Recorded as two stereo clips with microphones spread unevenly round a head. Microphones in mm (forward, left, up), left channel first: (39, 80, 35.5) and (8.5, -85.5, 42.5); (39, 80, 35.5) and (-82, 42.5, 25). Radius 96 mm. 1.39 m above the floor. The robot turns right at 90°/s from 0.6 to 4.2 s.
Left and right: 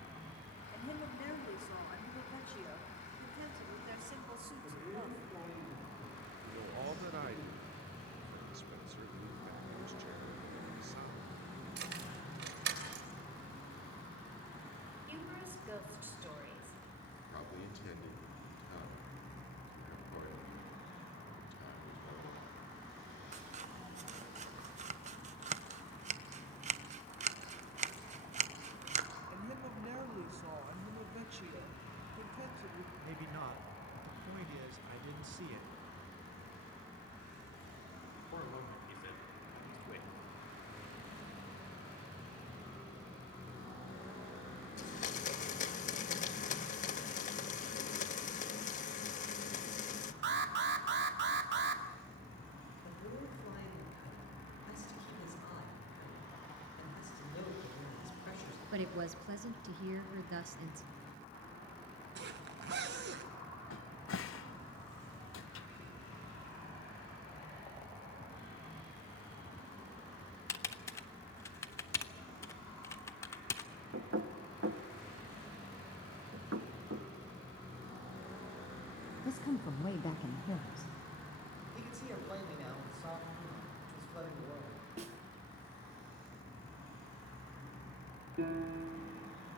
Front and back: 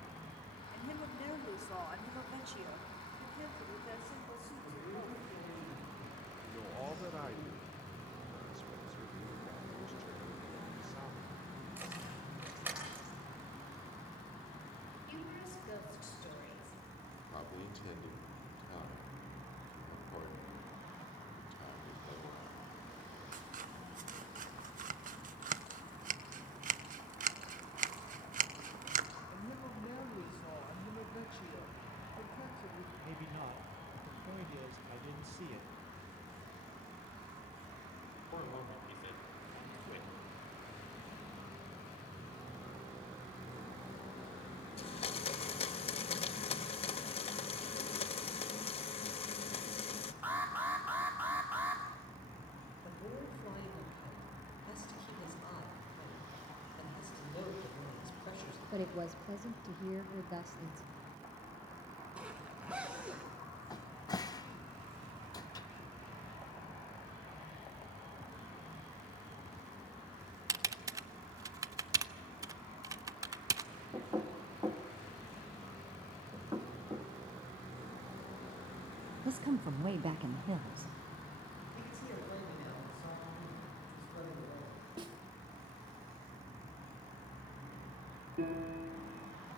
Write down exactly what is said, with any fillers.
and him of Nerva's law, and him of Vecchio, repented with their single suits of both. You know all that I do, Spencer, you have his charity and sound. Humorous ghost stories. Probably intended to tell to report the time is over. Maybe not, but the point is, I didn't see it. For a moment, he said, wait. A bird flying a kite has to keep his eye clean and has to know that when his pressures. But it was pleasant to hear her thus intimate. This come from way back in the hills. You can see her plainly now in the soft wind, which is flooding the road.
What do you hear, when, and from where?
0.7 s a woman speaking: 5° left, 3 m; by 5.6 s 45° right, 3 m
4.6 s a man speaking: 5° right, 5.5 m
6.4 s a man speaking: 75° right, 1.1 m
11.8 s keys jangling: 80° right, 3.5 m
15.1 s a woman speaking: 20° right, 5 m
17.1 s a man speaking: 60° left, 3.5 m
23.3 s scissors: 150° right, 1.1 m
29.3 s a woman speaking: 45° right, 1.6 m
33.0 s a man speaking: 115° right, 1.4 m
38.3 s a man speaking: 45° left, 4 m
44.8 s a blender: 40° left, 1.0 m
50.2 s an alarm: 80° right, 2 m
52.8 s a man speaking: 65° left, 6.5 m
58.7 s a woman speaking: 90° right, 0.9 m
62.1 s a zipper: 80° right, 1.5 m
63.7 s a cupboard door: 75° left, 0.8 m
70.5 s typing on a keyboard: 150° left, 0.6 m
73.9 s knocking: 90° right, 1.2 m
79.2 s a woman speaking: 150° left, 0.7 m
81.7 s a man speaking: 15° right, 9.5 m
85.0 s a snare drum: 115° right, 1.0 m
88.4 s a piano: 135° right, 4 m